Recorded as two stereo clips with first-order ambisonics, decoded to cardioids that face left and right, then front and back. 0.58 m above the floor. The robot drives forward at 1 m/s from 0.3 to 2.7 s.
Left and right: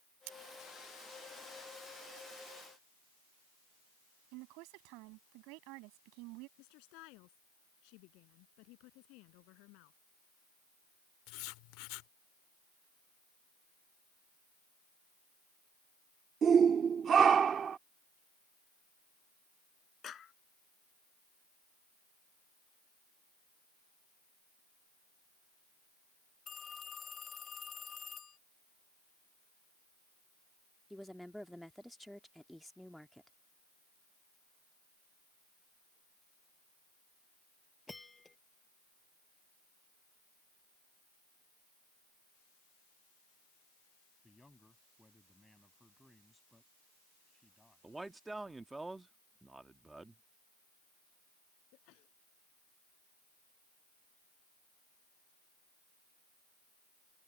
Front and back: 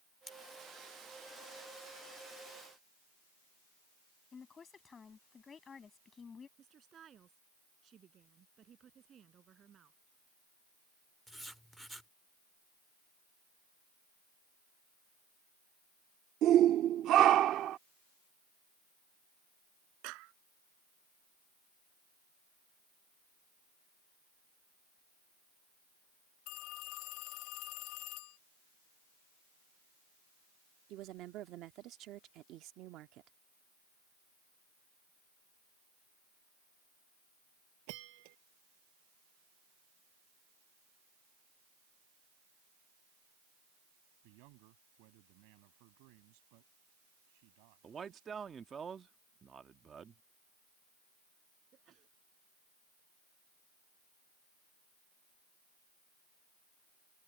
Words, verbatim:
In the course of time, the great artist became weird. Mister Styles, she began, but he put his hand over her mouth. Ooh, ha! He was a member of the Methodist Church at East Newmarket. The younger wedded the man of her dreams, but she died. The White Stallion, fellas, nodded Bud.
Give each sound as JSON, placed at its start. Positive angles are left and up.
{"t": 0.3, "sound": "cutlery clinking", "azimuth_deg": -95}
{"t": 4.3, "sound": "a woman speaking", "azimuth_deg": -70}
{"t": 6.6, "sound": "a woman speaking", "azimuth_deg": 115}
{"t": 11.3, "sound": "writing", "azimuth_deg": 90}
{"t": 16.4, "sound": "a shout", "azimuth_deg": -145}
{"t": 20.0, "sound": "a clap", "azimuth_deg": 155}
{"t": 26.5, "sound": "a phone ringing", "azimuth_deg": 20}
{"t": 30.9, "sound": "a woman speaking", "azimuth_deg": 180}
{"t": 37.9, "sound": "a bell", "azimuth_deg": 175}
{"t": 44.2, "sound": "a man speaking", "azimuth_deg": 175}
{"t": 47.8, "sound": "a man speaking", "azimuth_deg": -160}
{"t": 51.7, "sound": "a sneeze", "azimuth_deg": 120}